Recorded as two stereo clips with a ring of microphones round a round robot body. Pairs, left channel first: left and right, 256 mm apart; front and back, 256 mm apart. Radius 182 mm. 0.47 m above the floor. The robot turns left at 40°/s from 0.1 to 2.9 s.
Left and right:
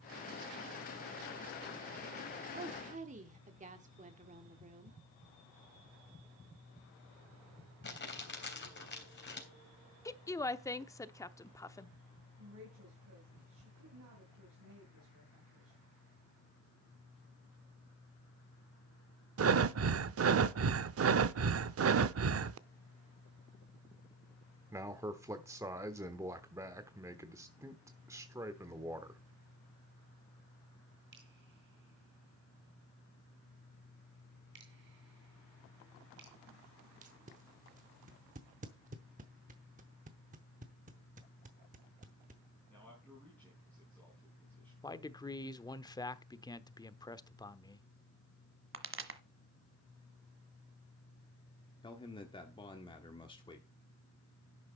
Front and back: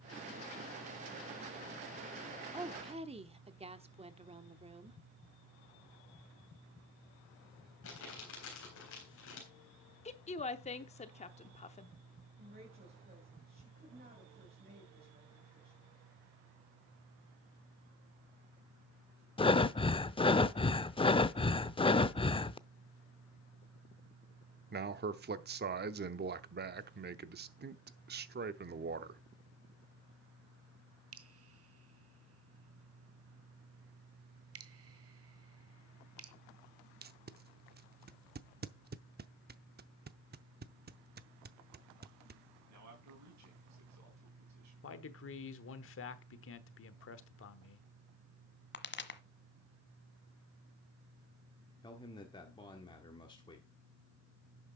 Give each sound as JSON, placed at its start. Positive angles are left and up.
{"t": 2.5, "sound": "a woman speaking", "azimuth_deg": -115, "distance_m": 1.1}
{"t": 7.8, "sound": "crumpling", "azimuth_deg": 45, "distance_m": 3.5}
{"t": 10.1, "sound": "a woman speaking", "azimuth_deg": 25, "distance_m": 0.8}
{"t": 12.4, "sound": "a woman speaking", "azimuth_deg": -130, "distance_m": 4.0}
{"t": 19.4, "sound": "breathing", "azimuth_deg": -70, "distance_m": 0.7}
{"t": 24.7, "sound": "a man speaking", "azimuth_deg": -165, "distance_m": 0.8}
{"t": 31.1, "sound": "dripping", "azimuth_deg": -150, "distance_m": 1.4}
{"t": 37.0, "sound": "tape being pulled", "azimuth_deg": -140, "distance_m": 0.7}
{"t": 42.7, "sound": "a man speaking", "azimuth_deg": 175, "distance_m": 4.5}
{"t": 44.8, "sound": "a man speaking", "azimuth_deg": 20, "distance_m": 1.0}
{"t": 48.7, "sound": "a pop", "azimuth_deg": -50, "distance_m": 1.4}
{"t": 51.8, "sound": "a man speaking", "azimuth_deg": 50, "distance_m": 1.4}